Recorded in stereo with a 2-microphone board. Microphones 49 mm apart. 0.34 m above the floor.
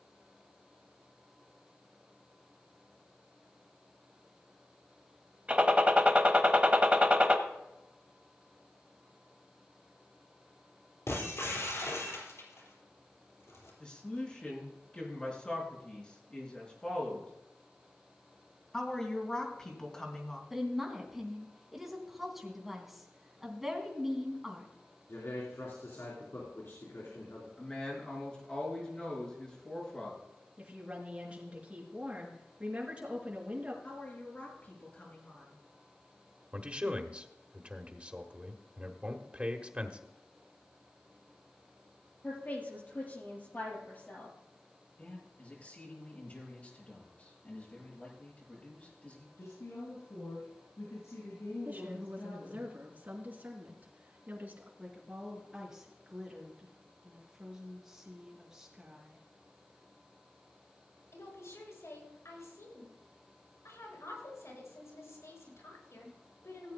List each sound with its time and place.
5.5 s a gunshot: 30° right (ahead or behind), 1.3 m
11.1 s breaking glass: 65° left (ahead or behind), 4 m
13.8 s a man speaking: 15° left (ahead or behind), 4.5 m
18.7 s a woman speaking: 10° left (ahead or behind), 3 m
20.5 s a woman speaking: 10° right (ahead or behind), 3 m
25.1 s a man speaking: 55° left (ahead or behind), 3.5 m
27.6 s a man speaking: 15° left (ahead or behind), 5.5 m
30.6 s a woman speaking: 25° right (ahead or behind), 4.5 m
33.8 s a woman speaking: 30° left (ahead or behind), 5.5 m
36.5 s a man speaking: 25° right (ahead or behind), 1.0 m
42.2 s a woman speaking: 35° left (ahead or behind), 7 m
45.0 s a man speaking: 25° left (ahead or behind), 5.5 m
49.4 s a woman speaking: 75° left (ahead or behind), 5.5 m
51.6 s a woman speaking: 40° right (ahead or behind), 3 m
54.8 s a woman speaking: 15° right (ahead or behind), 5 m
61.1 s a woman speaking: 70° left (ahead or behind), 5.5 m